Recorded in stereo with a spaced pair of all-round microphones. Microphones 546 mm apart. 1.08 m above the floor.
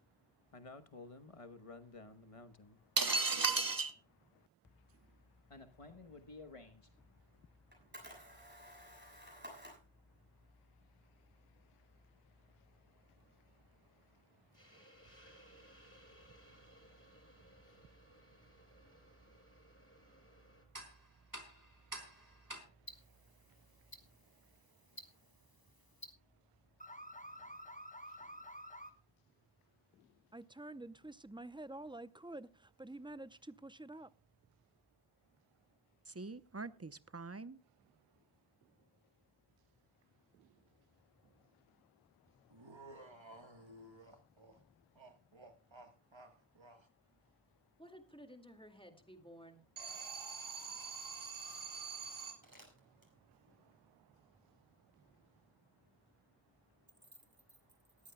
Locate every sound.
0.5 s a man speaking: 85° left, 1.1 m
3.0 s breaking glass: 40° right (ahead or behind), 1.0 m
5.5 s a man speaking: 75° left (ahead or behind), 1.3 m
7.7 s a camera shutter: 20° right (ahead or behind), 6.5 m
14.5 s a hiss: 25° left (ahead or behind), 5 m
20.8 s ticking: 35° right (ahead or behind), 3.5 m
22.9 s ticking: 40° left (ahead or behind), 2 m
26.8 s an alarm: 15° left (ahead or behind), 1.6 m
30.3 s a woman speaking: 10° right (ahead or behind), 0.5 m
36.0 s a woman speaking: 30° right (ahead or behind), 0.7 m
42.5 s laughter: 55° right (ahead or behind), 1.4 m
47.8 s a woman speaking: 10° left (ahead or behind), 2 m
49.8 s an alarm: 60° right (ahead or behind), 4.5 m
52.4 s crumpling: 40° right (ahead or behind), 6 m
56.9 s keys jangling: 35° right (ahead or behind), 1.5 m